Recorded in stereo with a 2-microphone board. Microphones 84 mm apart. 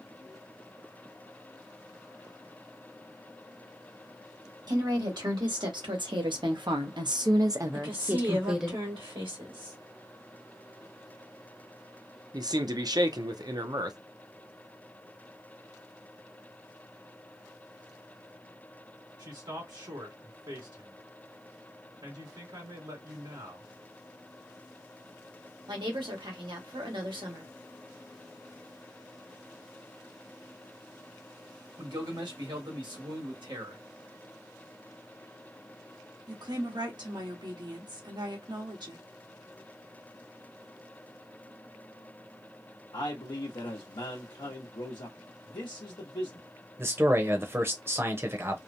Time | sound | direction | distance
4.7 | a woman speaking | 65° right (ahead or behind) | 1.6 m
7.7 | a woman speaking | 80° right | 1.4 m
12.3 | a man speaking | 55° right (ahead or behind) | 0.6 m
19.2 | a man speaking | 65° right (ahead or behind) | 1.4 m
25.7 | a woman speaking | 85° right | 1.3 m
31.8 | a man speaking | 80° right | 1.5 m
36.3 | a woman speaking | 65° right (ahead or behind) | 1.2 m
42.9 | a man speaking | 75° left (ahead or behind) | 0.8 m
46.8 | a man speaking | 30° right (ahead or behind) | 0.7 m